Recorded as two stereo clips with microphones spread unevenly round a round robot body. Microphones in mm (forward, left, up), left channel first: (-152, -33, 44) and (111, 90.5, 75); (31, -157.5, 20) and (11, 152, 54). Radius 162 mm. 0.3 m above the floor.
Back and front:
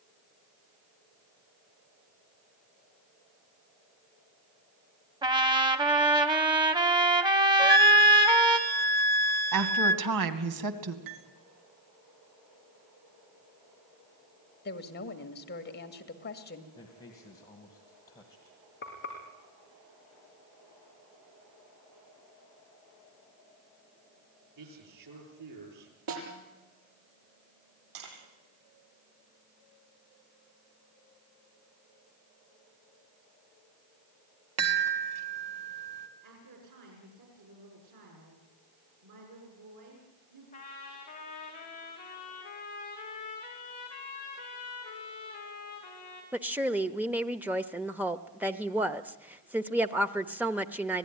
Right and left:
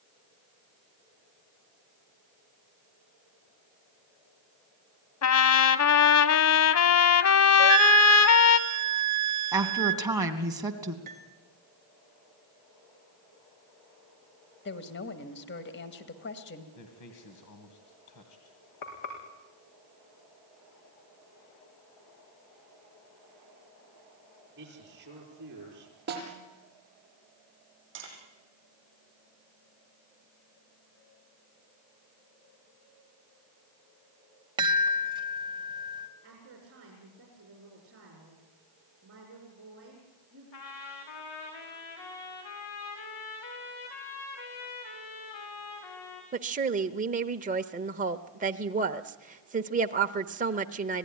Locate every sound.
5.2 s a trumpet: 55° right, 1.0 m
7.6 s a flute: 85° left, 1.0 m
9.5 s a woman speaking: 15° left, 2.5 m
11.1 s cutlery clinking: 30° left, 3 m
14.7 s a woman speaking: 120° right, 1.7 m
16.8 s a man speaking: 80° right, 2 m
18.8 s frying: 95° right, 5.5 m
24.6 s a man speaking: 35° left, 9.5 m
26.1 s a snare drum: 35° left, 7.5 m
27.9 s tapping: 40° left, 8 m
34.6 s a chime: 15° left, 1.8 m
36.2 s a woman speaking: 45° left, 6 m
40.5 s a trumpet: 90° right, 5 m
46.3 s a woman speaking: 115° left, 0.9 m